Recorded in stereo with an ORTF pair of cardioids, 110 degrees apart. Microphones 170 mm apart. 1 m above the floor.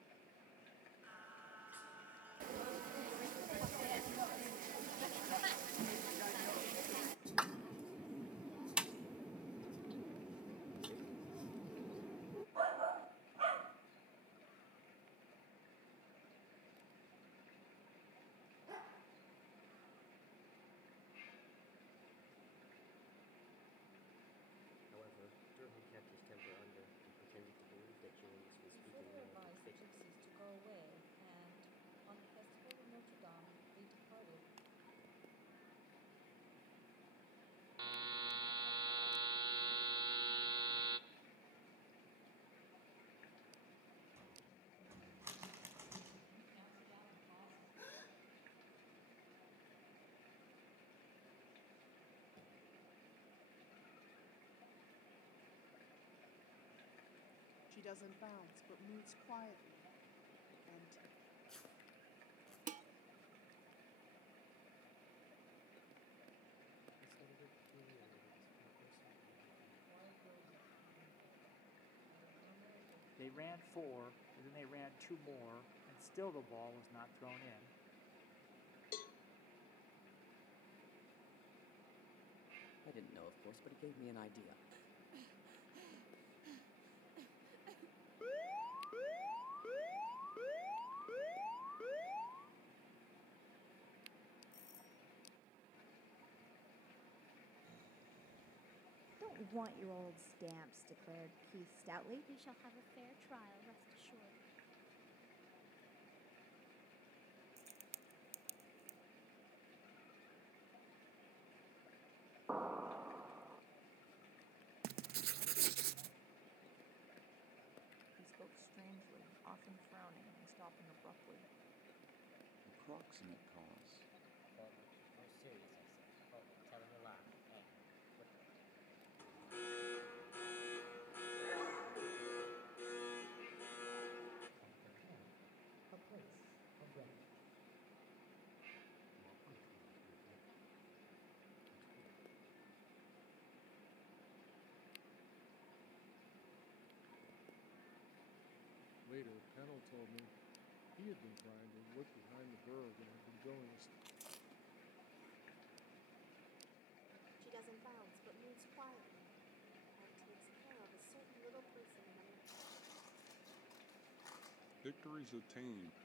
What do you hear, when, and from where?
1.0 s singing: 10° right, 8.5 m
2.4 s frying: 55° right, 1.0 m
7.2 s a pop: 5° right, 0.9 m
12.6 s a shout: 35° right, 1.8 m
18.7 s a dog barking: 20° right, 5.5 m
24.9 s a man speaking: 10° left, 3.5 m
28.7 s a woman speaking: 30° right, 4 m
34.6 s crushing: 40° right, 4 m
37.8 s a buzzer: 25° right, 1.0 m
44.2 s a cupboard door: 15° right, 8.5 m
46.3 s a man speaking: 35° right, 8 m
47.8 s a gasp: 10° left, 3.5 m
52.4 s a thud: 25° right, 9 m
57.7 s a woman speaking: 45° left, 1.8 m
61.1 s tearing paper: 5° left, 8 m
62.7 s dishes clattering: 50° right, 1.1 m
67.0 s a man speaking: 55° left, 3.5 m
69.9 s a woman speaking: 40° right, 5.5 m
73.2 s a man speaking: 15° left, 1.8 m
78.9 s a cowbell: 60° left, 0.8 m
82.8 s a man speaking: 55° left, 1.3 m
84.7 s breathing: 60° right, 0.8 m
88.2 s an alarm: 5° left, 1.4 m
94.5 s a doorbell: 55° left, 3 m
97.6 s snoring: 60° right, 5 m
99.2 s a woman speaking: 15° right, 0.8 m
102.3 s a woman speaking: straight ahead, 1.5 m
107.6 s a crack: 40° right, 0.7 m
112.5 s an explosion: 10° right, 0.9 m
114.8 s writing: 65° right, 0.5 m
118.2 s a woman speaking: 15° right, 1.2 m
122.7 s a man speaking: 35° right, 1.8 m
124.5 s a man speaking: 20° left, 4.5 m
127.3 s a snare drum: 70° right, 9 m
129.2 s an alarm: 10° left, 3 m
134.6 s a man speaking: 65° right, 4.5 m
139.2 s a man speaking: 30° right, 7 m
149.1 s a man speaking: 60° left, 0.9 m
154.0 s chewing: straight ahead, 1.1 m
157.4 s a woman speaking: 30° right, 3 m
162.4 s tearing paper: 20° left, 2.5 m
164.8 s a man speaking: 5° right, 0.9 m